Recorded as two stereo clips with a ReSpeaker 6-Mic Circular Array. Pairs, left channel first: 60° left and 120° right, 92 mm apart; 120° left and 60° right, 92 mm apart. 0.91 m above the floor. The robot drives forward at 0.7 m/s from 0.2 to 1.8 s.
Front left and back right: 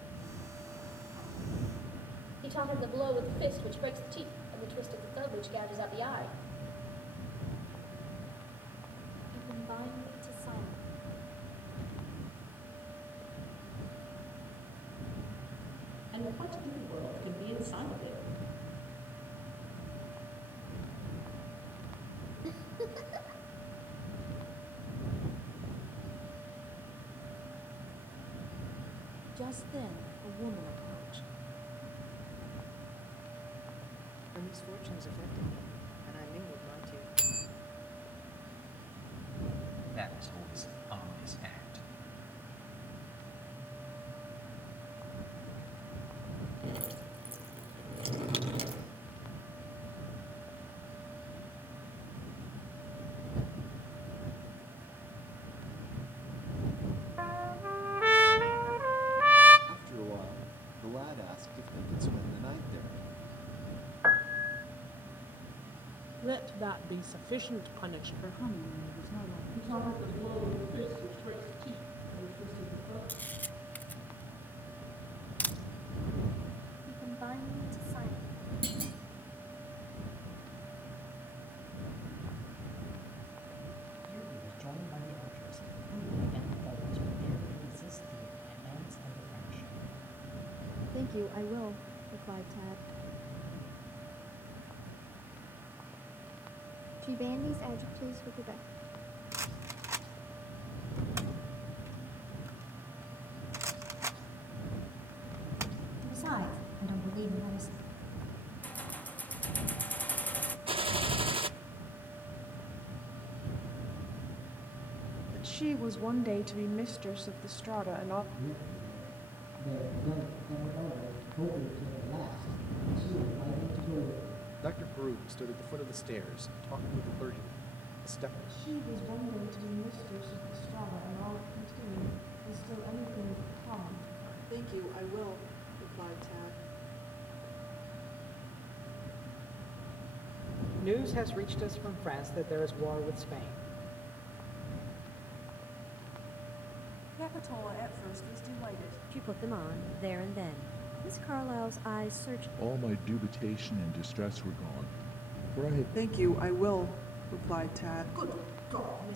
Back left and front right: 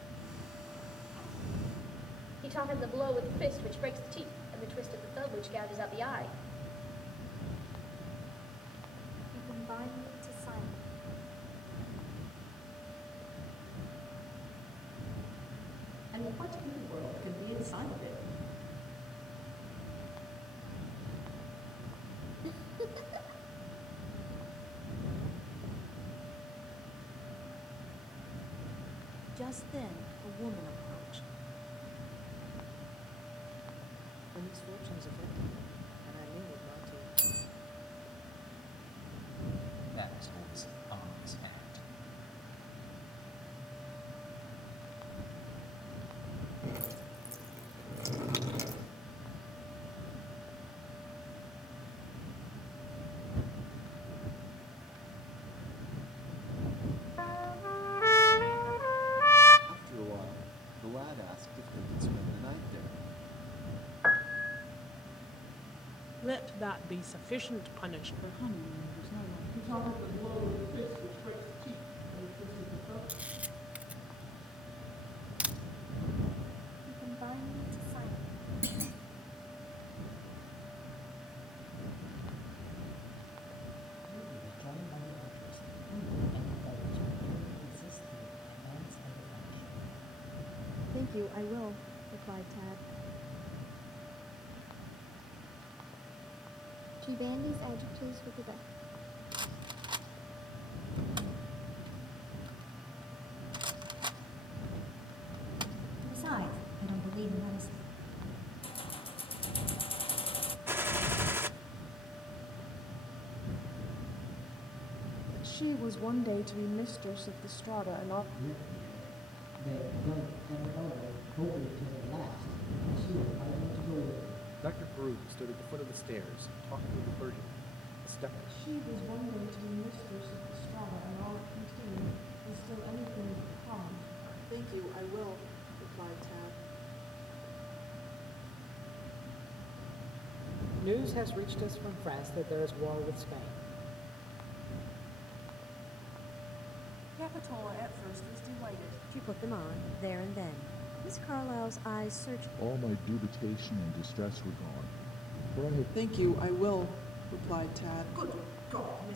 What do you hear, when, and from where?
2.4 s a woman speaking: 140° right, 4.5 m
9.3 s a woman speaking: 120° right, 3.5 m
16.1 s a woman speaking: 110° right, 9.5 m
22.4 s a giggle: 80° right, 2.5 m
29.4 s a woman speaking: 145° right, 1.7 m
34.3 s a man speaking: 25° right, 2 m
37.2 s a bell: 35° right, 0.8 m
39.9 s a man speaking: 160° left, 4.5 m
46.6 s dripping: 120° right, 6 m
57.2 s a trumpet: 175° left, 1.1 m
59.7 s a man speaking: 90° right, 2 m
64.0 s a piano: 135° right, 0.7 m
66.2 s a woman speaking: 150° right, 1.0 m
68.2 s a woman speaking: 115° left, 1.8 m
69.5 s a woman speaking: 125° right, 8 m
73.1 s a camera shutter: 5° left, 0.7 m
76.9 s a woman speaking: 65° right, 2.5 m
78.6 s a clunk: 120° right, 1.9 m
84.1 s a man speaking: 145° left, 5.5 m
90.9 s a woman speaking: 100° right, 0.7 m
97.0 s a woman speaking: 70° right, 1.1 m
99.3 s a rattle: 65° right, 1.1 m
106.0 s a woman speaking: 80° right, 6.5 m
108.6 s keys jangling: 130° left, 0.8 m
110.7 s a gunshot: 125° right, 0.8 m
115.3 s a woman speaking: 160° left, 1.4 m
118.3 s a man speaking: 155° right, 7 m
124.6 s a man speaking: 10° right, 1.0 m
128.4 s a woman speaking: 80° right, 6.5 m
134.5 s a woman speaking: 95° right, 2.5 m
140.8 s a man speaking: 40° right, 3 m
147.2 s a woman speaking: straight ahead, 2.5 m
149.1 s a woman speaking: 175° left, 0.7 m
152.6 s a man speaking: 150° left, 0.6 m
155.9 s a woman speaking: 125° left, 1.4 m
158.2 s a woman speaking: 90° right, 9.5 m